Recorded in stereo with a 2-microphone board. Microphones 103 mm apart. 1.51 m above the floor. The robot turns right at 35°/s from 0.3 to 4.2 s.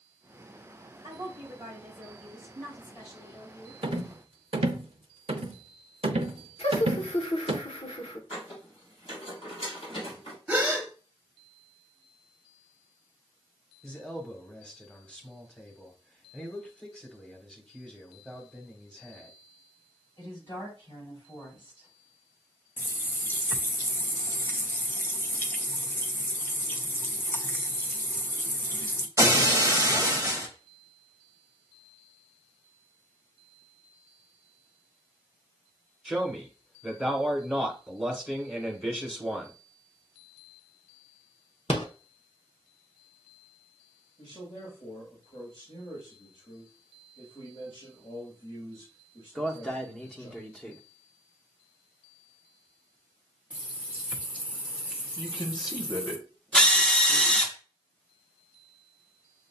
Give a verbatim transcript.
I won't be regarded as ill-used, not especially ill-used. His elbow rested on a small table, and he looked fixedly at his accuser without bending his head. It is dark here in the forest. Show me that thou art not the lusting and ambitious one. We shall therefore approach nearer to the truth if we mention all views which... Goethe died in eighteen thirty-two. You can see that it...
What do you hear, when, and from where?
1.0 s a woman speaking: 40° right, 1.9 m; by 3.7 s 55° left, 1.9 m
3.8 s a rattle: 60° right (ahead or behind), 0.7 m; by 7.6 s 70° right (ahead or behind), 0.7 m
6.6 s laughter: 75° left (ahead or behind), 1.3 m
8.3 s a squeak: 70° left (ahead or behind), 3 m
10.5 s a gasp: 15° right (ahead or behind), 0.9 m
13.8 s a man speaking: 10° left (ahead or behind), 1.3 m
20.2 s a woman speaking: 50° left (ahead or behind), 3.5 m
22.8 s a running tap: 20° left (ahead or behind), 0.5 m
29.2 s breaking glass: 30° right (ahead or behind), 0.9 m
36.0 s a man speaking: centre (ahead or behind), 1.2 m
41.7 s a rattle: 85° left, 0.8 m
44.2 s a man speaking: 65° left (ahead or behind), 2 m
49.4 s a man speaking: 10° left (ahead or behind), 0.9 m
53.5 s a running tap: 15° right (ahead or behind), 0.6 m
55.2 s a man speaking: 45° left (ahead or behind), 1.6 m
56.5 s a drill: 10° left (ahead or behind), 0.6 m